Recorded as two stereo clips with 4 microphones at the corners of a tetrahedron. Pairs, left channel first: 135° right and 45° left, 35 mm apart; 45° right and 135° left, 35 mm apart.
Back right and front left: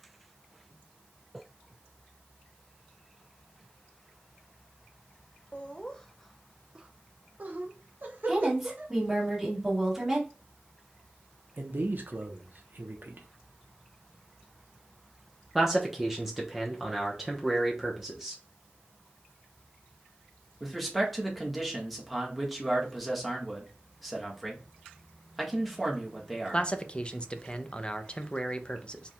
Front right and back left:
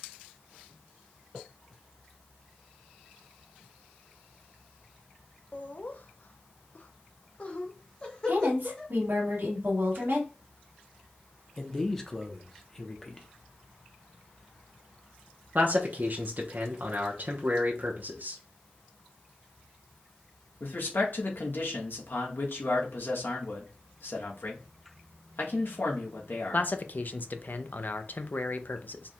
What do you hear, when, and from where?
5.5 s laughter: 85° right, 0.9 m; by 8.9 s 25° left, 1.9 m
8.3 s a woman speaking: 125° left, 2 m
11.6 s a man speaking: 35° left, 1.1 m
15.6 s a man speaking: 125° left, 1.0 m
20.6 s a man speaking: 50° right, 1.7 m
26.5 s a man speaking: 75° right, 0.6 m